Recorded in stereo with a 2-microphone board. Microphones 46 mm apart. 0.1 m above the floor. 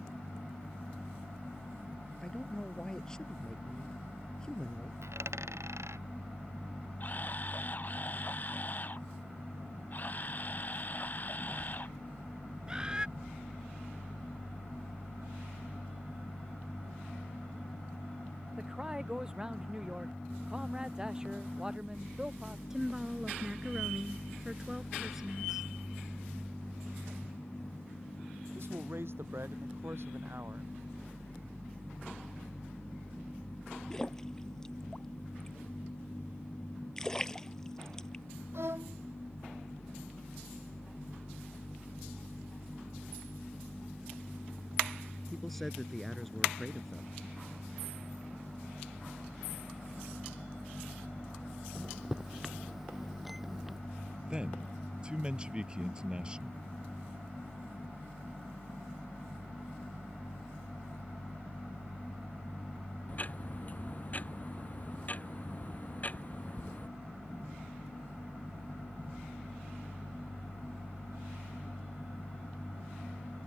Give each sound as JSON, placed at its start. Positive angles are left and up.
{"t": 2.2, "sound": "a man speaking", "side_deg": 15}
{"t": 5.0, "sound": "a dropped coin", "side_deg": -85}
{"t": 7.0, "sound": "a camera shutter", "side_deg": 45}
{"t": 12.7, "sound": "a bird", "side_deg": -20}
{"t": 18.6, "sound": "a man speaking", "side_deg": -15}
{"t": 22.7, "sound": "a woman speaking", "side_deg": -10}
{"t": 28.6, "sound": "a man speaking", "side_deg": -60}
{"t": 33.9, "sound": "a splash", "side_deg": 15}
{"t": 38.5, "sound": "a violin", "side_deg": -65}
{"t": 45.3, "sound": "a man speaking", "side_deg": 5}
{"t": 51.8, "sound": "a microwave", "side_deg": -5}
{"t": 54.2, "sound": "a man speaking", "side_deg": -20}
{"t": 63.1, "sound": "ticking", "side_deg": 35}